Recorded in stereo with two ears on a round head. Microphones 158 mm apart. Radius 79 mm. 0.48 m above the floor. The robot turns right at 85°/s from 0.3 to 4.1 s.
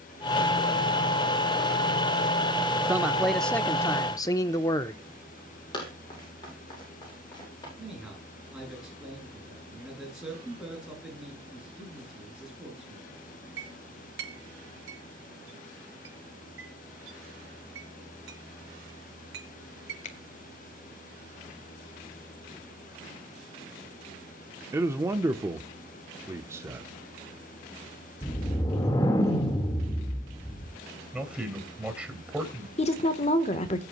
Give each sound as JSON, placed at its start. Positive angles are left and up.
{"t": 2.9, "sound": "a man speaking", "side_deg": -10, "distance_m": 0.7}
{"t": 5.7, "sound": "running footsteps", "side_deg": 30, "distance_m": 8.5}
{"t": 7.8, "sound": "a man speaking", "side_deg": -5, "distance_m": 8.0}
{"t": 13.6, "sound": "a clink", "side_deg": -80, "distance_m": 6.0}
{"t": 20.0, "sound": "a finger snap", "side_deg": 45, "distance_m": 1.9}
{"t": 24.7, "sound": "a man speaking", "side_deg": -15, "distance_m": 0.8}
{"t": 28.2, "sound": "a whoosh", "side_deg": 20, "distance_m": 1.4}
{"t": 31.1, "sound": "a man speaking", "side_deg": -5, "distance_m": 3.0}
{"t": 32.8, "sound": "a woman speaking", "side_deg": 40, "distance_m": 1.2}